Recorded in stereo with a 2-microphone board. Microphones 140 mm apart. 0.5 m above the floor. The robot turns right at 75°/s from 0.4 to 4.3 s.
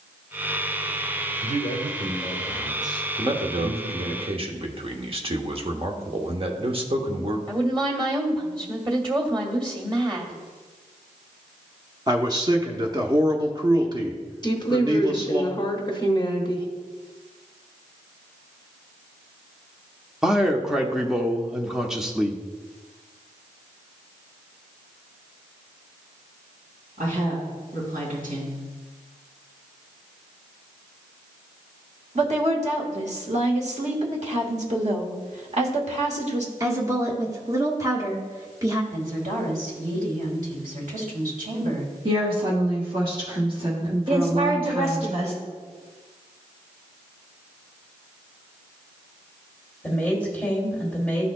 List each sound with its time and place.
1.4 s a man speaking: 80° left, 2.5 m; by 4.2 s 75° right, 2.5 m
3.2 s a man speaking: 145° right, 0.9 m; by 7.4 s 60° right, 0.9 m
7.5 s a woman speaking: 40° right (ahead or behind), 1.9 m
12.1 s a man speaking: 30° right (ahead or behind), 0.7 m
14.4 s a woman speaking: 30° left (ahead or behind), 1.0 m
20.2 s a man speaking: 5° right (ahead or behind), 0.8 m
27.0 s a woman speaking: 70° right (ahead or behind), 3 m
32.1 s a woman speaking: 50° right (ahead or behind), 1.3 m
36.6 s a woman speaking: 20° right (ahead or behind), 1.1 m
38.9 s a woman speaking: 70° right (ahead or behind), 2.5 m
42.0 s a woman speaking: 35° right (ahead or behind), 1.3 m
44.1 s a woman speaking: 50° right (ahead or behind), 1.7 m
49.8 s a woman speaking: 10° left (ahead or behind), 2 m